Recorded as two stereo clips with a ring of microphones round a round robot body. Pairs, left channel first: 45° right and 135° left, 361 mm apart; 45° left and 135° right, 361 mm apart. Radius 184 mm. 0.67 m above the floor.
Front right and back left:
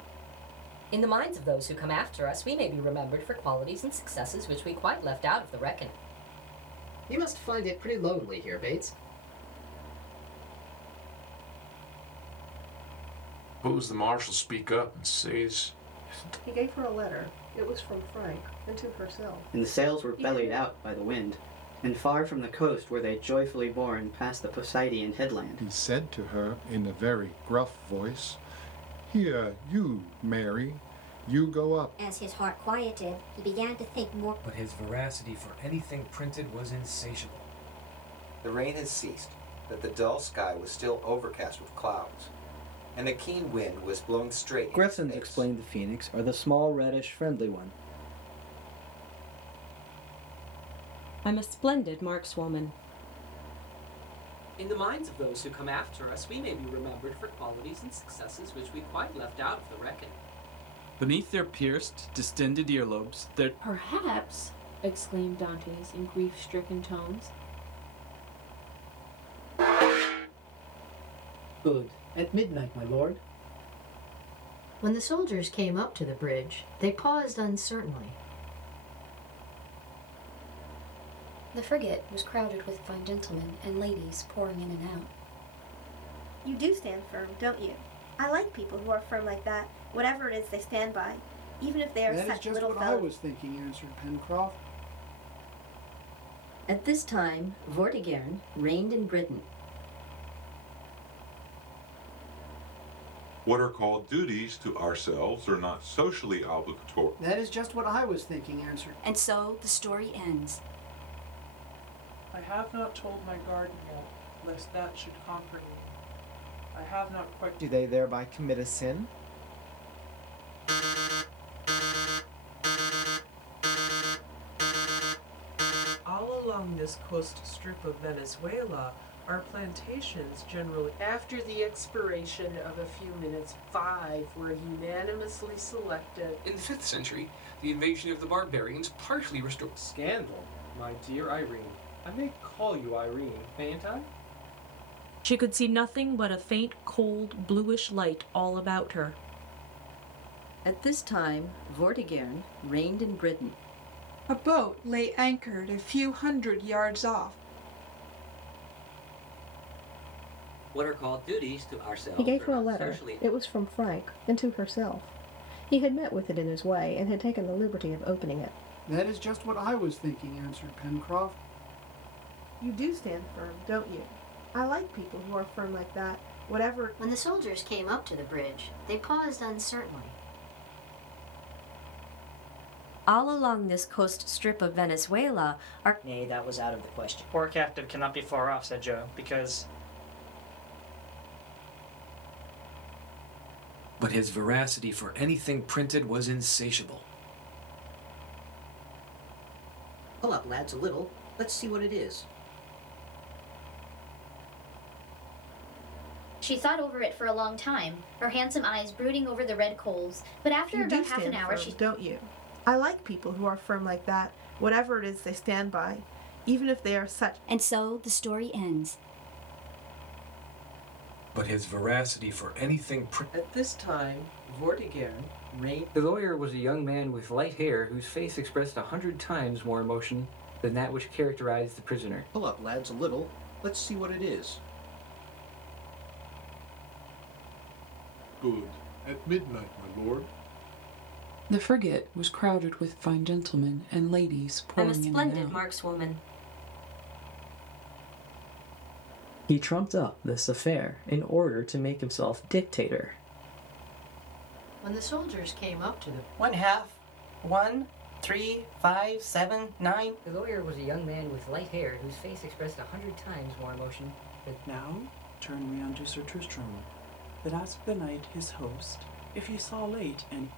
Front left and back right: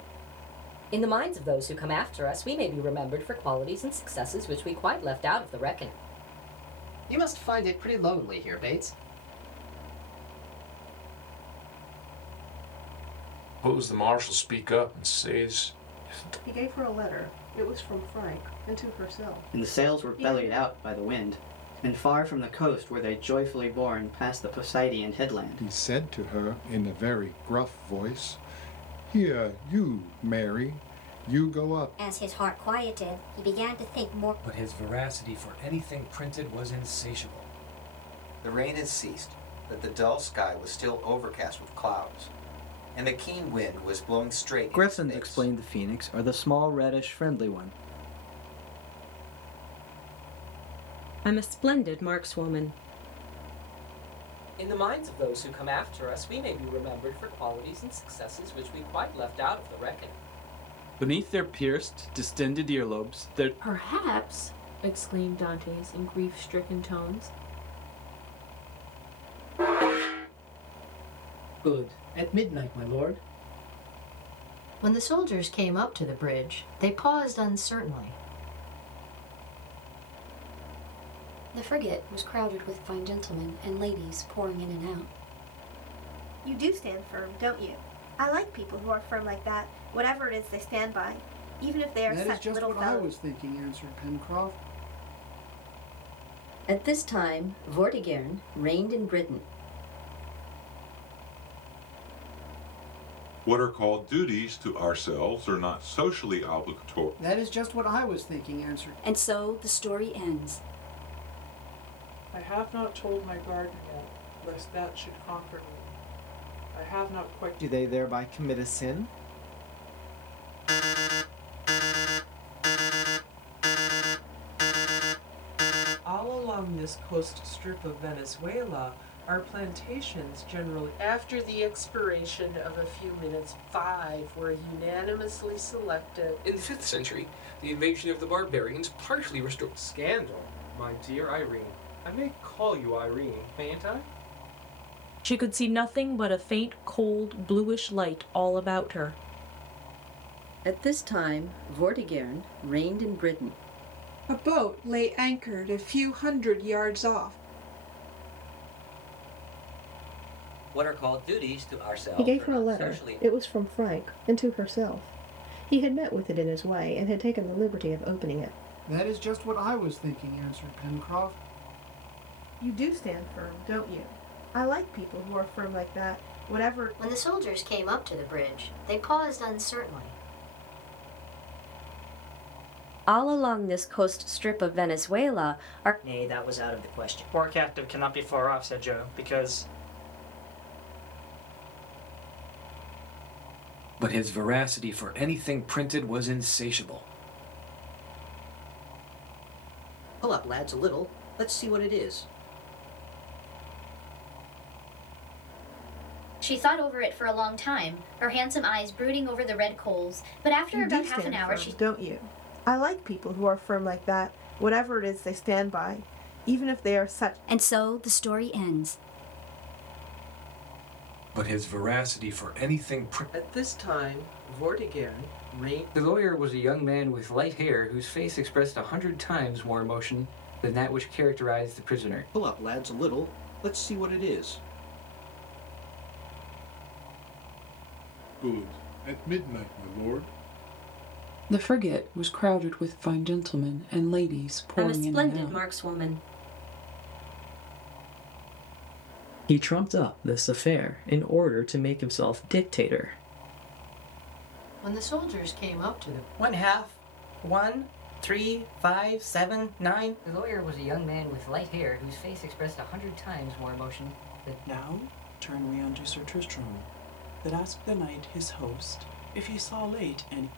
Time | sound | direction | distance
0.9 | a man speaking | 135° left | 1.1 m
7.1 | a man speaking | 40° left | 2 m
13.6 | a man speaking | 45° left | 2 m
16.5 | a woman speaking | 90° left | 2 m
19.5 | a man speaking | 55° left | 1.4 m
25.6 | a man speaking | 95° left | 0.6 m
32.0 | a woman speaking | 70° left | 2 m
34.4 | a man speaking | 45° left | 2.5 m
38.4 | a man speaking | 50° left | 2.5 m
44.7 | a man speaking | 75° left | 0.7 m
51.2 | a woman speaking | 20° left | 0.5 m
54.6 | a man speaking | 45° left | 2.5 m
61.0 | a man speaking | 140° left | 0.7 m
63.6 | a woman speaking | 70° left | 1.6 m
69.6 | dishes clattering | 140° left | 0.6 m
71.6 | a man speaking | 60° left | 1.8 m
74.8 | a woman speaking | 40° left | 2 m
81.5 | a woman speaking | 165° right | 1.5 m
86.5 | a woman speaking | 170° right | 1.1 m
92.1 | a man speaking | 175° right | 1.1 m
96.7 | a woman speaking | 75° left | 1.9 m
103.5 | a man speaking | 80° left | 1.6 m
107.2 | a man speaking | 105° left | 1.8 m
109.0 | a woman speaking | 120° left | 1.1 m
112.3 | a woman speaking | 95° left | 1.8 m
117.6 | a man speaking | 95° left | 0.8 m
120.7 | an alarm clock | 65° left | 2.5 m
126.0 | a woman speaking | 170° right | 1.5 m
131.0 | a woman speaking | 35° left | 1.7 m
136.4 | a man speaking | 95° left | 1.5 m
139.8 | a man speaking | 30° left | 1.2 m
145.2 | a woman speaking | 135° left | 0.6 m
150.7 | a woman speaking | 85° right | 0.7 m
154.3 | a woman speaking | 175° left | 1.2 m
160.7 | a man speaking | 45° left | 2.5 m
162.2 | a woman speaking | 100° right | 0.5 m
168.9 | a man speaking | 135° right | 0.9 m
172.6 | a woman speaking | 65° left | 0.9 m
177.0 | a woman speaking | 75° left | 2.5 m
183.1 | a woman speaking | 50° right | 0.7 m
186.0 | a man speaking | 25° left | 1.3 m
187.3 | a man speaking | 45° left | 1.4 m
194.0 | a man speaking | 140° left | 1.1 m
200.2 | a man speaking | 70° left | 2 m
206.4 | a woman speaking | 45° left | 3 m
210.7 | a woman speaking | 125° left | 0.7 m
217.5 | a woman speaking | 70° left | 0.6 m
221.3 | a man speaking | 155° right | 1.3 m
223.3 | a woman speaking | 90° left | 2.0 m
225.9 | a man speaking | 50° left | 1.5 m
232.3 | a man speaking | 85° left | 1.1 m
238.4 | a man speaking | 110° left | 1.8 m
241.5 | a woman speaking | 135° left | 0.9 m
244.8 | a woman speaking | 80° right | 1.3 m
249.5 | a man speaking | 30° left | 0.6 m
254.8 | a woman speaking | 80° left | 3 m
256.4 | a man speaking | 105° left | 1.4 m
260.2 | a man speaking | 65° left | 2.5 m
264.7 | a woman speaking | 40° left | 1.3 m